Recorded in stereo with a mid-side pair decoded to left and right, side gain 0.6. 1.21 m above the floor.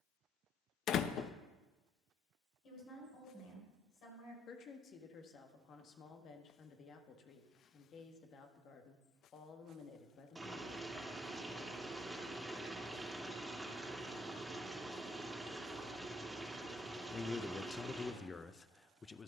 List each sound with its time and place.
0.9 s a door slam: 55° left, 0.7 m
2.6 s a woman speaking: 60° left, 4.5 m
4.5 s a woman speaking: 50° left, 1.6 m
10.3 s boiling: 10° right, 3 m
17.1 s a man speaking: 25° left, 0.6 m